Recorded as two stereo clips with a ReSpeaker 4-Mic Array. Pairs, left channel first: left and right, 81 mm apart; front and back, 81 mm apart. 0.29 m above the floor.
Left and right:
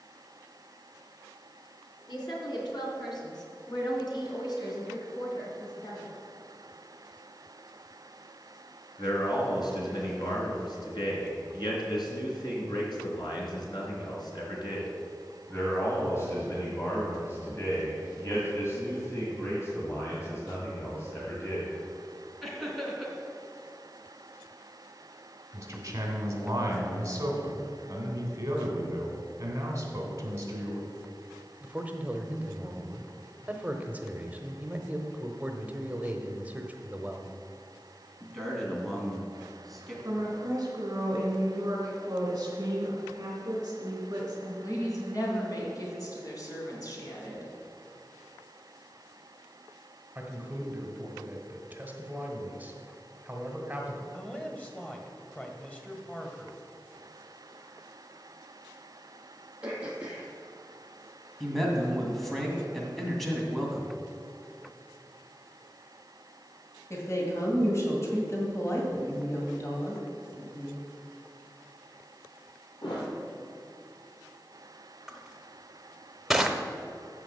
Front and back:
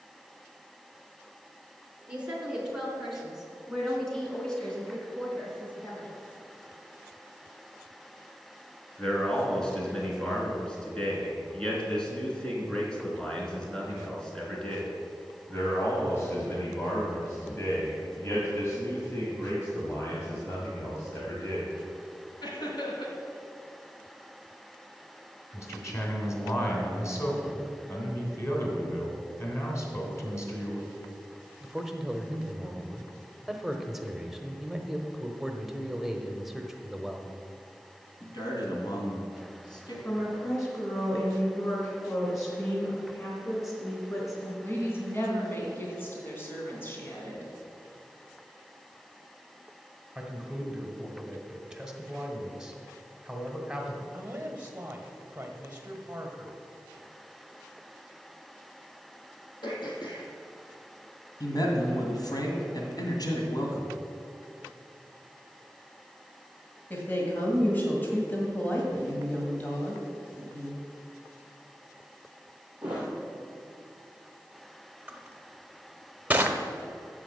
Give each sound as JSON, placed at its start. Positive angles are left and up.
{"t": 2.1, "sound": "a woman speaking", "azimuth_deg": 105, "distance_m": 3.0}
{"t": 9.0, "sound": "a man speaking", "azimuth_deg": 80, "distance_m": 3.0}
{"t": 15.5, "sound": "a man speaking", "azimuth_deg": 45, "distance_m": 2.0}
{"t": 22.4, "sound": "laughter", "azimuth_deg": 0, "distance_m": 3.0}
{"t": 25.5, "sound": "a man speaking", "azimuth_deg": -45, "distance_m": 2.5}
{"t": 31.6, "sound": "a man speaking", "azimuth_deg": -100, "distance_m": 1.0}
{"t": 38.2, "sound": "a man speaking", "azimuth_deg": 0, "distance_m": 3.0}
{"t": 40.0, "sound": "a woman speaking", "azimuth_deg": -50, "distance_m": 3.0}
{"t": 44.6, "sound": "a woman speaking", "azimuth_deg": 55, "distance_m": 3.0}
{"t": 50.1, "sound": "a man speaking", "azimuth_deg": -105, "distance_m": 1.5}
{"t": 54.1, "sound": "a man speaking", "azimuth_deg": 140, "distance_m": 1.7}
{"t": 59.6, "sound": "throat clearing", "azimuth_deg": -15, "distance_m": 2.0}
{"t": 61.4, "sound": "a man speaking", "azimuth_deg": 0, "distance_m": 2.0}
{"t": 66.9, "sound": "a woman speaking", "azimuth_deg": 55, "distance_m": 1.9}
{"t": 72.8, "sound": "a thud", "azimuth_deg": 105, "distance_m": 3.5}
{"t": 75.1, "sound": "crushing", "azimuth_deg": -175, "distance_m": 0.9}